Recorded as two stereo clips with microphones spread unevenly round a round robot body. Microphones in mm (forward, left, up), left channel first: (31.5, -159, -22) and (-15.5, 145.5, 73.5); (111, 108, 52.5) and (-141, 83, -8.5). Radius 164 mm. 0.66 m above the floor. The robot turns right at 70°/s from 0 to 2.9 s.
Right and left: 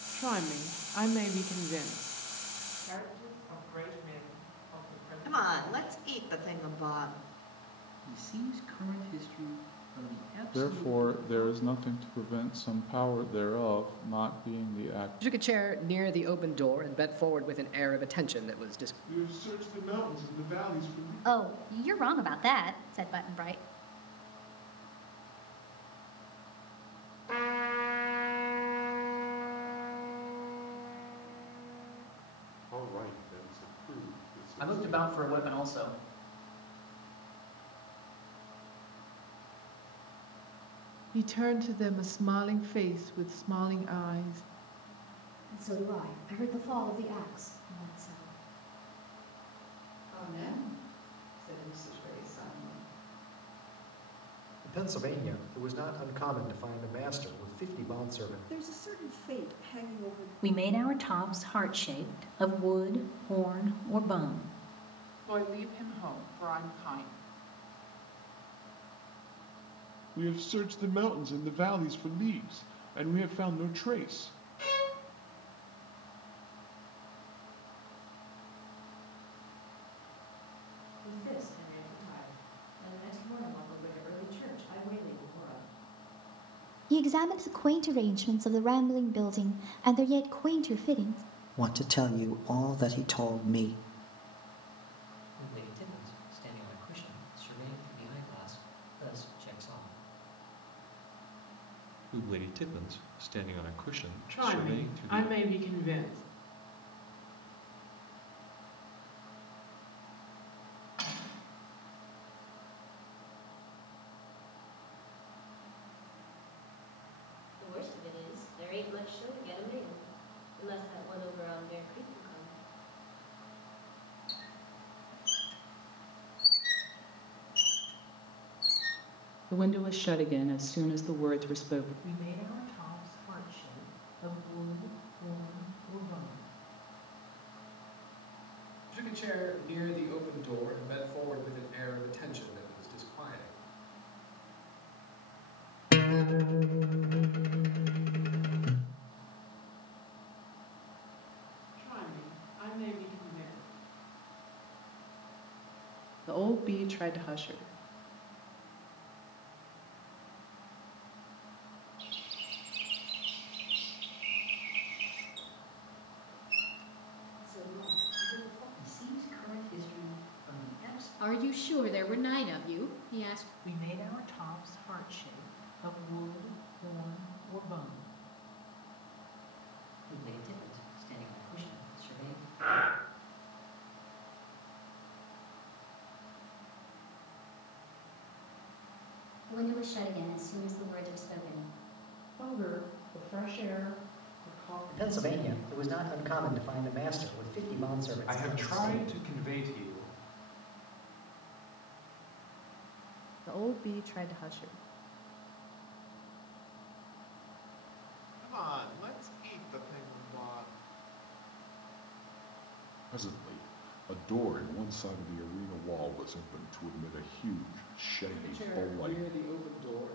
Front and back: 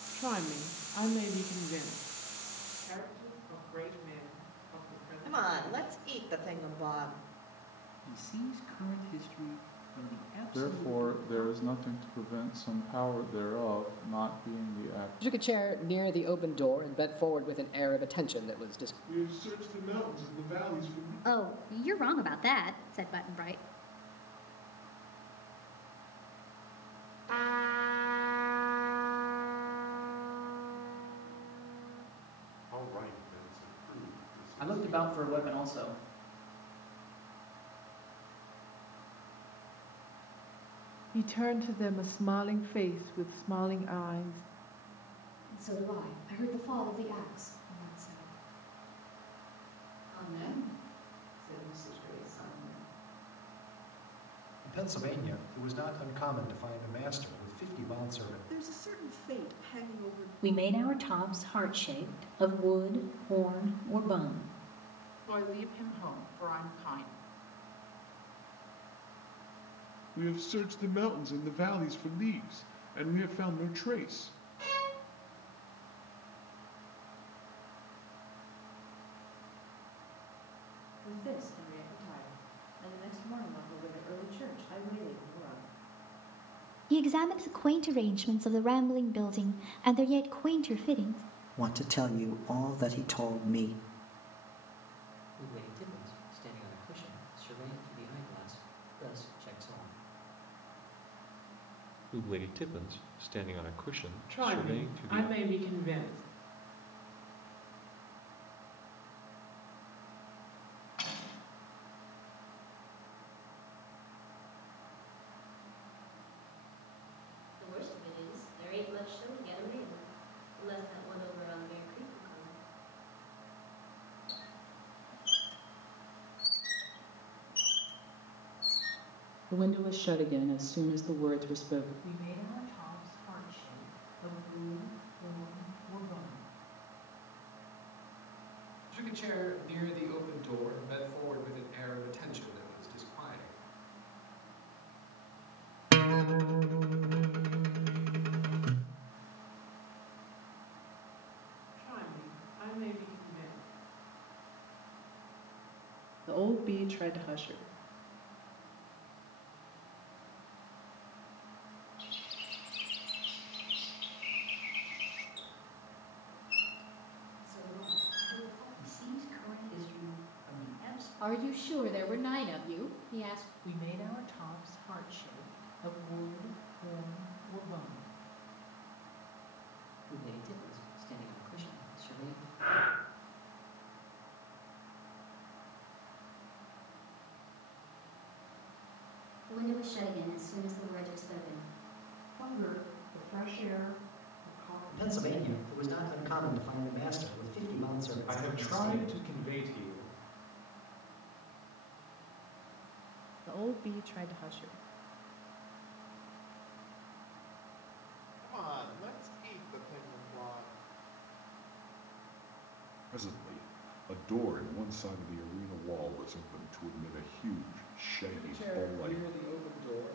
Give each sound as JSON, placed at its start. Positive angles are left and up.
{"t": 0.1, "sound": "a woman speaking", "azimuth_deg": -140, "distance_m": 0.8}
{"t": 2.8, "sound": "a woman speaking", "azimuth_deg": -115, "distance_m": 8.0}
{"t": 5.2, "sound": "a woman speaking", "azimuth_deg": -110, "distance_m": 1.9}
{"t": 8.1, "sound": "a man speaking", "azimuth_deg": 30, "distance_m": 3.5}
{"t": 10.5, "sound": "a man speaking", "azimuth_deg": -80, "distance_m": 0.5}
{"t": 15.2, "sound": "a man speaking", "azimuth_deg": 85, "distance_m": 0.6}
{"t": 19.1, "sound": "a man speaking", "azimuth_deg": -100, "distance_m": 8.5}
{"t": 21.2, "sound": "a woman speaking", "azimuth_deg": 65, "distance_m": 0.9}
{"t": 27.3, "sound": "a trumpet", "azimuth_deg": -155, "distance_m": 2.0}
{"t": 32.7, "sound": "a man speaking", "azimuth_deg": -10, "distance_m": 1.6}
{"t": 34.6, "sound": "a man speaking", "azimuth_deg": -80, "distance_m": 3.5}
{"t": 41.1, "sound": "a woman speaking", "azimuth_deg": 115, "distance_m": 0.7}
{"t": 45.5, "sound": "a woman speaking", "azimuth_deg": -20, "distance_m": 3.0}
{"t": 50.1, "sound": "a woman speaking", "azimuth_deg": -120, "distance_m": 7.5}
{"t": 54.6, "sound": "a man speaking", "azimuth_deg": 10, "distance_m": 2.5}
{"t": 58.5, "sound": "a woman speaking", "azimuth_deg": 180, "distance_m": 1.9}
{"t": 60.4, "sound": "a woman speaking", "azimuth_deg": -145, "distance_m": 1.3}
{"t": 65.3, "sound": "a woman speaking", "azimuth_deg": 40, "distance_m": 1.9}
{"t": 70.2, "sound": "a man speaking", "azimuth_deg": 5, "distance_m": 0.6}
{"t": 74.6, "sound": "a violin", "azimuth_deg": -115, "distance_m": 1.1}
{"t": 81.0, "sound": "a woman speaking", "azimuth_deg": -40, "distance_m": 7.0}
{"t": 86.9, "sound": "a woman speaking", "azimuth_deg": -150, "distance_m": 0.6}
{"t": 91.6, "sound": "a man speaking", "azimuth_deg": -90, "distance_m": 0.6}
{"t": 95.4, "sound": "a man speaking", "azimuth_deg": -90, "distance_m": 3.0}
{"t": 102.1, "sound": "a man speaking", "azimuth_deg": 130, "distance_m": 0.9}
{"t": 104.3, "sound": "a woman speaking", "azimuth_deg": -110, "distance_m": 2.5}
{"t": 111.0, "sound": "cutlery clinking", "azimuth_deg": 0, "distance_m": 4.5}
{"t": 117.6, "sound": "a woman speaking", "azimuth_deg": -125, "distance_m": 7.0}
{"t": 124.3, "sound": "a squeak", "azimuth_deg": -10, "distance_m": 0.7}
{"t": 129.5, "sound": "a woman speaking", "azimuth_deg": -140, "distance_m": 0.8}
{"t": 132.0, "sound": "a woman speaking", "azimuth_deg": -25, "distance_m": 2.5}
{"t": 138.9, "sound": "a man speaking", "azimuth_deg": -140, "distance_m": 4.5}
{"t": 145.9, "sound": "a guitar", "azimuth_deg": -155, "distance_m": 0.5}
{"t": 151.8, "sound": "a woman speaking", "azimuth_deg": -130, "distance_m": 8.5}
{"t": 156.3, "sound": "a woman speaking", "azimuth_deg": -150, "distance_m": 1.0}
{"t": 162.0, "sound": "a bird", "azimuth_deg": 25, "distance_m": 3.0}
{"t": 165.4, "sound": "a squeak", "azimuth_deg": 25, "distance_m": 1.9}
{"t": 167.3, "sound": "a woman speaking", "azimuth_deg": -140, "distance_m": 7.0}
{"t": 168.8, "sound": "a man speaking", "azimuth_deg": -135, "distance_m": 4.5}
{"t": 171.2, "sound": "a woman speaking", "azimuth_deg": -90, "distance_m": 1.0}
{"t": 173.6, "sound": "a woman speaking", "azimuth_deg": -50, "distance_m": 2.0}
{"t": 180.1, "sound": "a man speaking", "azimuth_deg": -35, "distance_m": 6.0}
{"t": 182.6, "sound": "breathing", "azimuth_deg": 10, "distance_m": 3.0}
{"t": 189.5, "sound": "a woman speaking", "azimuth_deg": -115, "distance_m": 5.0}
{"t": 192.4, "sound": "a woman speaking", "azimuth_deg": -160, "distance_m": 5.0}
{"t": 194.9, "sound": "a man speaking", "azimuth_deg": 20, "distance_m": 4.0}
{"t": 198.3, "sound": "a man speaking", "azimuth_deg": -65, "distance_m": 5.0}
{"t": 203.5, "sound": "a woman speaking", "azimuth_deg": -125, "distance_m": 0.6}
{"t": 208.4, "sound": "a woman speaking", "azimuth_deg": -60, "distance_m": 1.8}
{"t": 213.1, "sound": "a man speaking", "azimuth_deg": -120, "distance_m": 1.1}
{"t": 218.3, "sound": "a man speaking", "azimuth_deg": -25, "distance_m": 2.0}